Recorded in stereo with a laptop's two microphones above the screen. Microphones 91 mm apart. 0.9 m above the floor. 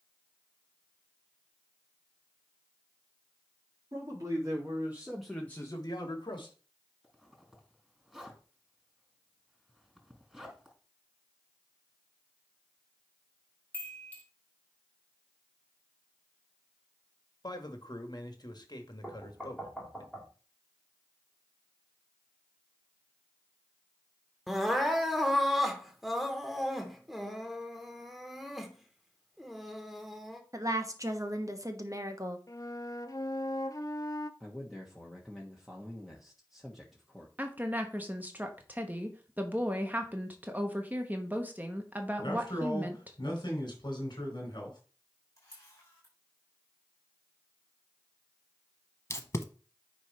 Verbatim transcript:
Probably there were subsidences of the outer crust. Five of the crew managed to escape in the cutter's boat. At last, Dressalinda said to Marigold, I would therefore recommend the following list, subject of court. After Nackerson struck Teddy, the boy happened to overhear him boasting about what he all, meant. Nothing is pleasanter than health.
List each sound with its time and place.
3.9 s a man speaking: 45° right (ahead or behind), 2.5 m; by 6.5 s 65° left (ahead or behind), 1.9 m
7.0 s a zipper: 5° right (ahead or behind), 3 m
13.7 s a chime: 20° left (ahead or behind), 1.7 m
17.4 s a man speaking: 50° left (ahead or behind), 1.5 m
19.0 s knocking: 5° left (ahead or behind), 2.5 m
24.5 s crying: centre (ahead or behind), 0.9 m
30.5 s a woman speaking: 40° right (ahead or behind), 1.1 m
32.5 s a flute: 40° left (ahead or behind), 0.8 m
34.4 s a man speaking: centre (ahead or behind), 1.3 m
37.4 s a woman speaking: 20° right (ahead or behind), 0.7 m
42.2 s a man speaking: 55° left (ahead or behind), 3.5 m
45.4 s a camera shutter: 35° left (ahead or behind), 5 m
49.1 s tape being pulled: 30° left (ahead or behind), 1.0 m